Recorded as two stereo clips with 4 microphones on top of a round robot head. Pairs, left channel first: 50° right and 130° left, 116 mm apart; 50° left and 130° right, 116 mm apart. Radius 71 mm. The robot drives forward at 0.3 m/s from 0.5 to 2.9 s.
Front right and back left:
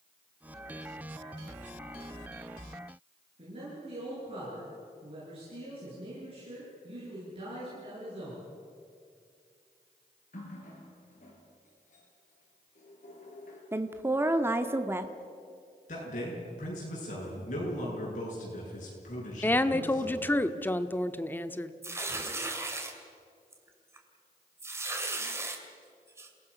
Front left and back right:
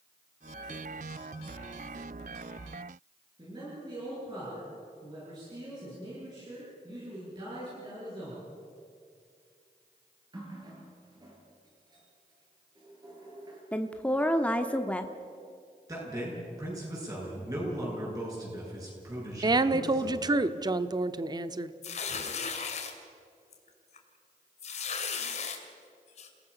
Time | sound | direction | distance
3.4 | a man speaking | 175° left | 9 m
10.3 | a running tap | 75° right | 5.5 m
13.7 | a woman speaking | 110° left | 1.1 m
15.9 | a man speaking | 70° right | 8.5 m
19.4 | a woman speaking | 110° right | 0.9 m
21.8 | tearing paper | 65° left | 2.5 m